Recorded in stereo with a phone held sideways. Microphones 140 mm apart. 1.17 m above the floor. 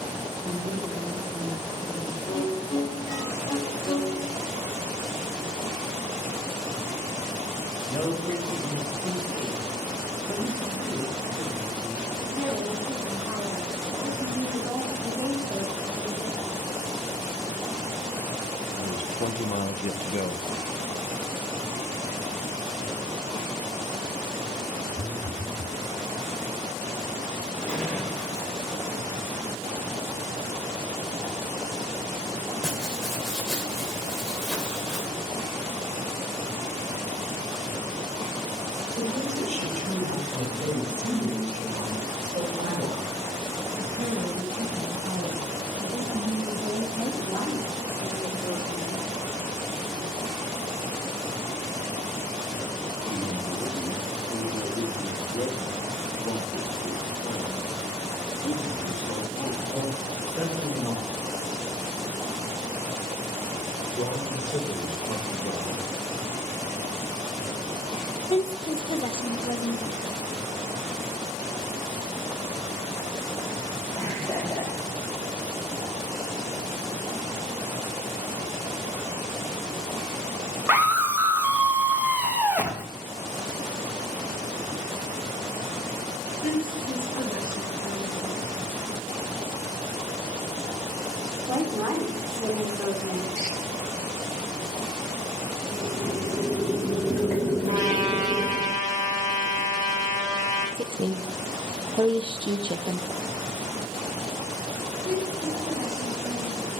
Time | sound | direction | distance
0.4 | a woman speaking | 20° right (ahead or behind) | 3 m
2.3 | a violin | 35° left (ahead or behind) | 1.2 m
7.9 | a man speaking | 35° left (ahead or behind) | 2.5 m
12.2 | a woman speaking | 20° right (ahead or behind) | 2 m
18.8 | a man speaking | 65° left (ahead or behind) | 0.5 m
25.0 | a phone buzzing | 15° left (ahead or behind) | 0.5 m
27.6 | a gunshot | 10° left (ahead or behind) | 3 m
32.6 | writing | 5° left (ahead or behind) | 2.5 m
38.9 | a woman speaking | 55° right (ahead or behind) | 6 m
43.8 | a woman speaking | 65° right (ahead or behind) | 5.5 m
47.0 | a woman speaking | 40° left (ahead or behind) | 2.5 m
53.1 | a man speaking | 55° left (ahead or behind) | 1.8 m
59.7 | a man speaking | 15° left (ahead or behind) | 3.5 m
64.0 | a man speaking | 55° left (ahead or behind) | 1.9 m
68.3 | a woman speaking | 40° left (ahead or behind) | 0.8 m
74.0 | laughter | 25° left (ahead or behind) | 3 m
80.7 | a scream | 15° right (ahead or behind) | 1.5 m
86.4 | a woman speaking | 70° left (ahead or behind) | 1.7 m
91.5 | a woman speaking | 20° right (ahead or behind) | 3 m
93.3 | a squeak | 85° right | 4 m
95.7 | boiling | 15° left (ahead or behind) | 3 m
97.7 | a trumpet | 40° right (ahead or behind) | 6.5 m
100.8 | a woman speaking | 40° right (ahead or behind) | 0.6 m
105.0 | a woman speaking | 45° right (ahead or behind) | 3 m